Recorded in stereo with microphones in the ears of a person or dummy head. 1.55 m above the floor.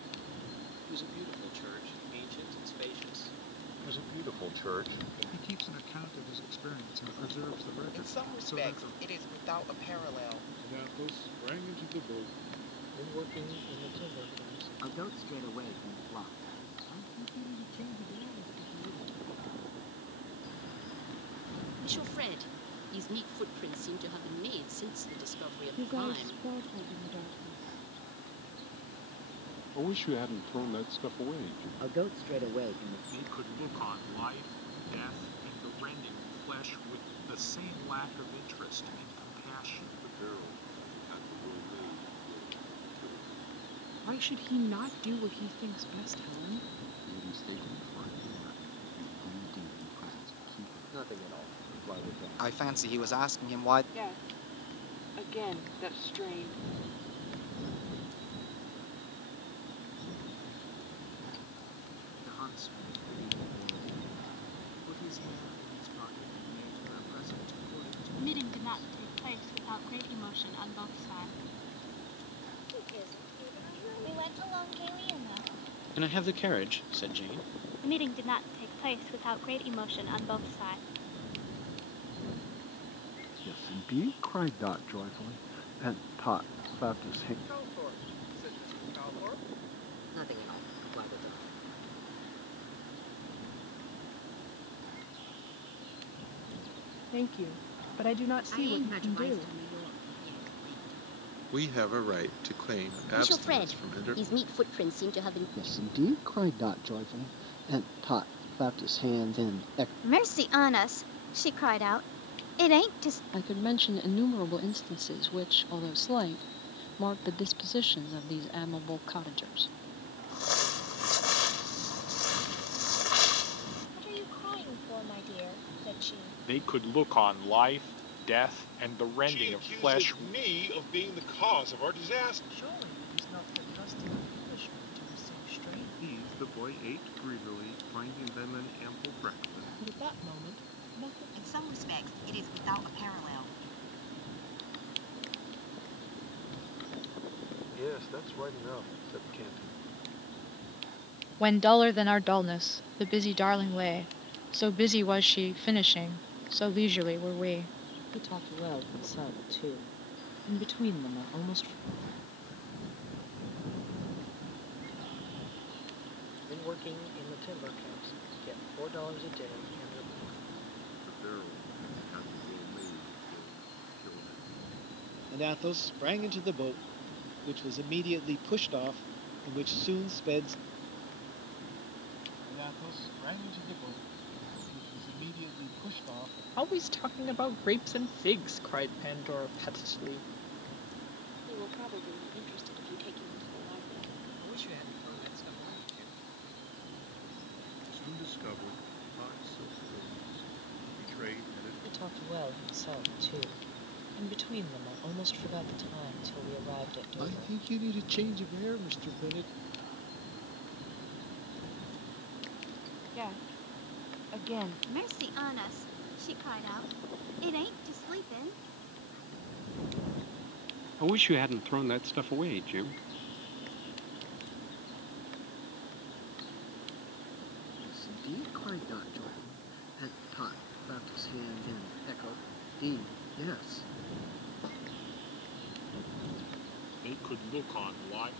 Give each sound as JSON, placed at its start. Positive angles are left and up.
{"t": 0.8, "sound": "a man speaking", "side_deg": -50}
{"t": 3.8, "sound": "a man speaking", "side_deg": -20}
{"t": 5.3, "sound": "a man speaking", "side_deg": 60}
{"t": 7.9, "sound": "a woman speaking", "side_deg": 60}
{"t": 10.6, "sound": "a man speaking", "side_deg": -50}
{"t": 12.9, "sound": "a man speaking", "side_deg": -30}
{"t": 14.8, "sound": "a man speaking", "side_deg": 20}
{"t": 16.9, "sound": "a man speaking", "side_deg": 50}
{"t": 21.8, "sound": "a woman speaking", "side_deg": -70}
{"t": 25.8, "sound": "a woman speaking", "side_deg": -40}
{"t": 29.8, "sound": "a man speaking", "side_deg": 30}
{"t": 31.8, "sound": "a man speaking", "side_deg": -40}
{"t": 33.1, "sound": "a man speaking", "side_deg": -90}
{"t": 40.0, "sound": "a man speaking", "side_deg": -75}
{"t": 44.0, "sound": "a woman speaking", "side_deg": -80}
{"t": 47.1, "sound": "a man speaking", "side_deg": -20}
{"t": 50.9, "sound": "a man speaking", "side_deg": -20}
{"t": 52.4, "sound": "a man speaking", "side_deg": 85}
{"t": 53.9, "sound": "a woman speaking", "side_deg": 10}
{"t": 62.2, "sound": "a man speaking", "side_deg": 70}
{"t": 68.2, "sound": "a woman speaking", "side_deg": 20}
{"t": 72.7, "sound": "a woman speaking", "side_deg": 55}
{"t": 74.0, "sound": "a woman speaking", "side_deg": -30}
{"t": 76.0, "sound": "a man speaking", "side_deg": 40}
{"t": 77.8, "sound": "a woman speaking", "side_deg": 35}
{"t": 83.5, "sound": "a man speaking", "side_deg": 15}
{"t": 87.5, "sound": "a woman speaking", "side_deg": 60}
{"t": 90.1, "sound": "a man speaking", "side_deg": -90}
{"t": 97.1, "sound": "a woman speaking", "side_deg": 60}
{"t": 98.5, "sound": "a woman speaking", "side_deg": -50}
{"t": 101.5, "sound": "a man speaking", "side_deg": -60}
{"t": 103.2, "sound": "a woman speaking", "side_deg": 80}
{"t": 105.6, "sound": "a man speaking", "side_deg": -20}
{"t": 110.0, "sound": "a woman speaking", "side_deg": 75}
{"t": 113.3, "sound": "a woman speaking", "side_deg": 25}
{"t": 120.3, "sound": "crumpling", "side_deg": 85}
{"t": 124.0, "sound": "a woman speaking", "side_deg": 35}
{"t": 126.5, "sound": "a man speaking", "side_deg": 60}
{"t": 129.3, "sound": "a man speaking", "side_deg": 45}
{"t": 132.5, "sound": "a woman speaking", "side_deg": 85}
{"t": 136.0, "sound": "a man speaking", "side_deg": 45}
{"t": 139.8, "sound": "a woman speaking", "side_deg": -40}
{"t": 141.3, "sound": "a woman speaking", "side_deg": -85}
{"t": 147.7, "sound": "a man speaking", "side_deg": 5}
{"t": 151.4, "sound": "a woman speaking", "side_deg": 0}
{"t": 158.1, "sound": "a woman speaking", "side_deg": 35}
{"t": 166.5, "sound": "a man speaking", "side_deg": 10}
{"t": 171.1, "sound": "a man speaking", "side_deg": 55}
{"t": 175.3, "sound": "a man speaking", "side_deg": -40}
{"t": 182.5, "sound": "a man speaking", "side_deg": -25}
{"t": 186.6, "sound": "a woman speaking", "side_deg": 20}
{"t": 191.5, "sound": "a woman speaking", "side_deg": -35}
{"t": 194.4, "sound": "a man speaking", "side_deg": -70}
{"t": 197.9, "sound": "a man speaking", "side_deg": -50}
{"t": 201.8, "sound": "a woman speaking", "side_deg": -35}
{"t": 207.2, "sound": "a man speaking", "side_deg": -70}
{"t": 213.2, "sound": "a woman speaking", "side_deg": -10}
{"t": 214.9, "sound": "a woman speaking", "side_deg": -85}
{"t": 221.0, "sound": "a man speaking", "side_deg": -35}
{"t": 227.8, "sound": "a man speaking", "side_deg": 20}
{"t": 234.6, "sound": "a snare drum", "side_deg": 65}
{"t": 237.0, "sound": "a man speaking", "side_deg": 35}